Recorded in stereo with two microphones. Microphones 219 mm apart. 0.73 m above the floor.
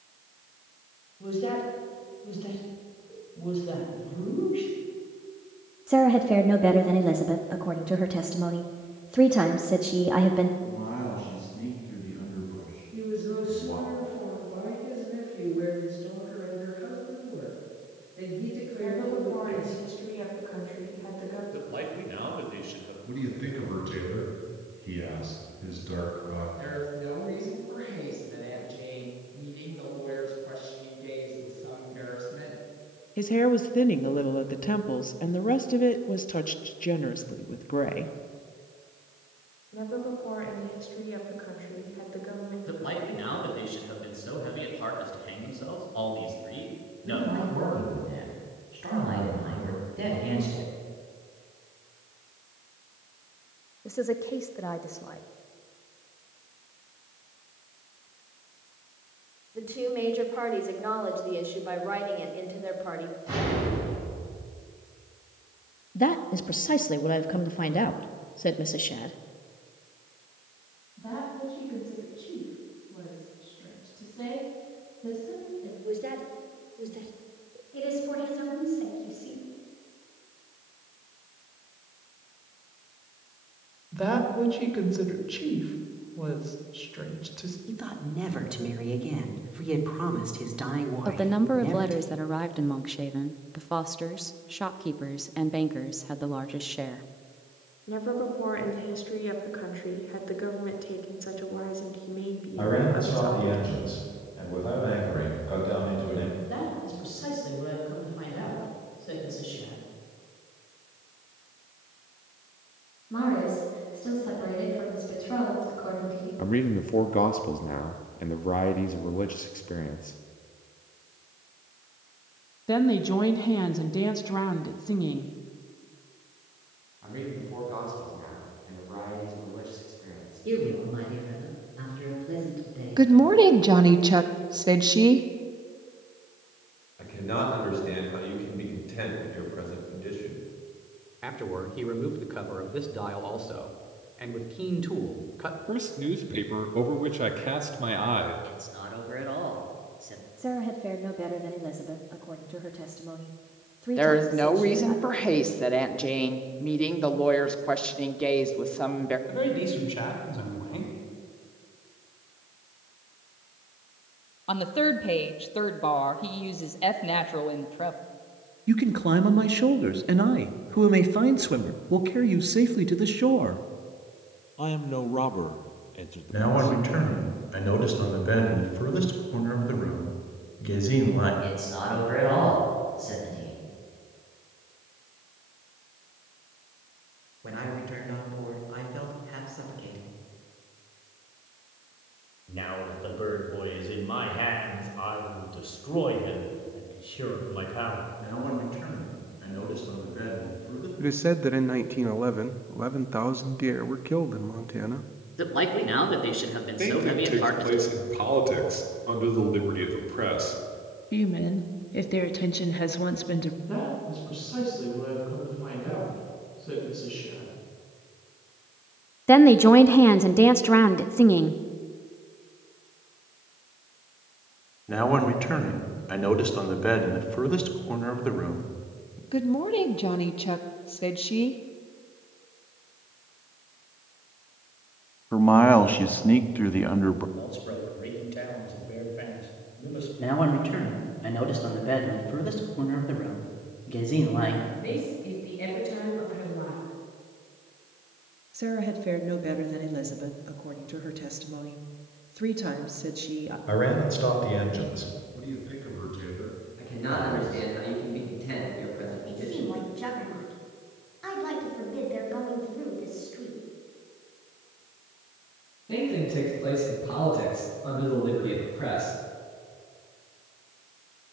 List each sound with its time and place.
1.2 s a woman speaking: 25° left (ahead or behind), 4 m
5.9 s a woman speaking: 5° right (ahead or behind), 0.8 m
10.6 s a man speaking: 50° left (ahead or behind), 7 m
12.9 s a woman speaking: 50° right (ahead or behind), 5.5 m
18.8 s a woman speaking: 25° left (ahead or behind), 6 m
21.5 s a man speaking: 45° right (ahead or behind), 2.5 m
23.1 s a man speaking: 60° right (ahead or behind), 4.5 m
26.6 s a woman speaking: 65° right (ahead or behind), 5.5 m
33.2 s a woman speaking: 40° left (ahead or behind), 0.8 m
39.7 s a woman speaking: 65° left (ahead or behind), 3 m
42.7 s a man speaking: 75° left (ahead or behind), 3.5 m
47.0 s a man speaking: 55° right (ahead or behind), 3 m
53.9 s a woman speaking: 15° left (ahead or behind), 0.9 m
59.5 s a woman speaking: 10° right (ahead or behind), 1.9 m
63.3 s an explosion: 15° right (ahead or behind), 7.5 m
66.0 s a woman speaking: 40° left (ahead or behind), 0.7 m
71.0 s a woman speaking: 20° left (ahead or behind), 7 m
75.8 s a woman speaking: 40° right (ahead or behind), 2.5 m
77.7 s a woman speaking: 70° left (ahead or behind), 4.5 m
83.9 s a woman speaking: centre (ahead or behind), 2.5 m
87.7 s a woman speaking: 5° right (ahead or behind), 2.0 m
91.0 s a woman speaking: centre (ahead or behind), 0.8 m
97.9 s a woman speaking: 70° left (ahead or behind), 1.5 m
102.6 s a man speaking: 20° left (ahead or behind), 5 m
106.4 s a woman speaking: 75° left (ahead or behind), 4 m
113.1 s a woman speaking: 20° left (ahead or behind), 7.5 m
116.4 s a man speaking: 40° left (ahead or behind), 0.6 m
122.7 s a woman speaking: 20° left (ahead or behind), 0.8 m
127.0 s a man speaking: 20° right (ahead or behind), 5.5 m
130.4 s a man speaking: 65° right (ahead or behind), 2.5 m
133.0 s a woman speaking: 20° right (ahead or behind), 0.7 m
137.0 s a man speaking: 45° left (ahead or behind), 4 m
141.2 s a man speaking: 5° right (ahead or behind), 1.9 m
145.7 s a man speaking: 35° right (ahead or behind), 1.0 m
148.4 s a man speaking: 60° right (ahead or behind), 1.9 m
150.4 s a woman speaking: 5° right (ahead or behind), 1.0 m
154.0 s a woman speaking: 5° left (ahead or behind), 1.1 m
159.3 s a man speaking: 25° left (ahead or behind), 3 m
164.5 s a woman speaking: 25° left (ahead or behind), 0.7 m
168.7 s a man speaking: 50° right (ahead or behind), 0.7 m
174.6 s a man speaking: 30° left (ahead or behind), 0.6 m
176.3 s a man speaking: 70° left (ahead or behind), 2.5 m
181.4 s a man speaking: centre (ahead or behind), 5 m
187.4 s a man speaking: 70° right (ahead or behind), 3 m
192.5 s a man speaking: 25° left (ahead or behind), 2.5 m
198.2 s a man speaking: 75° left (ahead or behind), 5.5 m
201.0 s a man speaking: 10° right (ahead or behind), 0.6 m
205.4 s a man speaking: 70° left (ahead or behind), 1.5 m
206.8 s a man speaking: 45° right (ahead or behind), 2 m
211.1 s a woman speaking: 50° left (ahead or behind), 0.9 m
213.6 s a woman speaking: centre (ahead or behind), 7 m
219.3 s a woman speaking: 10° left (ahead or behind), 0.6 m
224.9 s a man speaking: 5° left (ahead or behind), 1.5 m
229.3 s a woman speaking: 25° left (ahead or behind), 0.7 m
235.3 s a man speaking: 10° left (ahead or behind), 0.8 m
237.4 s a man speaking: 55° left (ahead or behind), 3.5 m
240.2 s a man speaking: 35° left (ahead or behind), 1.8 m
244.8 s a woman speaking: 55° left (ahead or behind), 5 m
248.5 s a woman speaking: 50° right (ahead or behind), 1.1 m
253.7 s a man speaking: 65° left (ahead or behind), 2.5 m
255.3 s a man speaking: 80° right, 4.5 m
256.8 s a man speaking: 50° left (ahead or behind), 7 m
259.2 s a woman speaking: centre (ahead or behind), 5.5 m
265.9 s a man speaking: 20° left (ahead or behind), 5.5 m